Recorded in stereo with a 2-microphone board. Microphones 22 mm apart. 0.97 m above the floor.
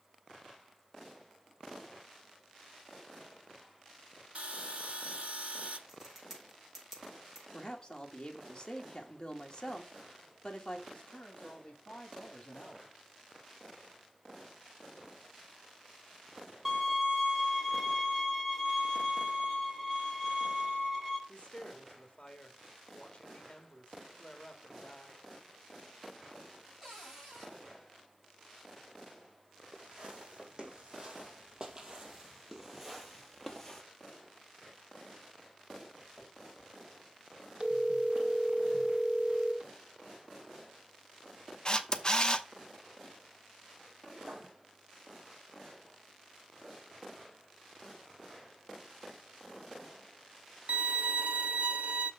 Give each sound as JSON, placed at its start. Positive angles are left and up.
{"t": 4.3, "sound": "a bell", "side_deg": -60, "distance_m": 1.1}
{"t": 5.9, "sound": "a crack", "side_deg": -10, "distance_m": 4.5}
{"t": 7.5, "sound": "a woman speaking", "side_deg": 30, "distance_m": 1.9}
{"t": 10.9, "sound": "a man speaking", "side_deg": 45, "distance_m": 2.5}
{"t": 16.6, "sound": "a violin", "side_deg": -20, "distance_m": 2.5}
{"t": 21.3, "sound": "a woman speaking", "side_deg": 40, "distance_m": 2.0}
{"t": 26.8, "sound": "a cupboard door", "side_deg": -5, "distance_m": 4.5}
{"t": 29.7, "sound": "footsteps", "side_deg": -45, "distance_m": 3.0}
{"t": 36.2, "sound": "a finger snap", "side_deg": -35, "distance_m": 5.5}
{"t": 37.6, "sound": "a phone ringing", "side_deg": -45, "distance_m": 1.3}
{"t": 41.6, "sound": "a camera shutter", "side_deg": 30, "distance_m": 0.8}
{"t": 44.2, "sound": "writing", "side_deg": -15, "distance_m": 2.0}
{"t": 50.7, "sound": "a violin", "side_deg": -75, "distance_m": 0.7}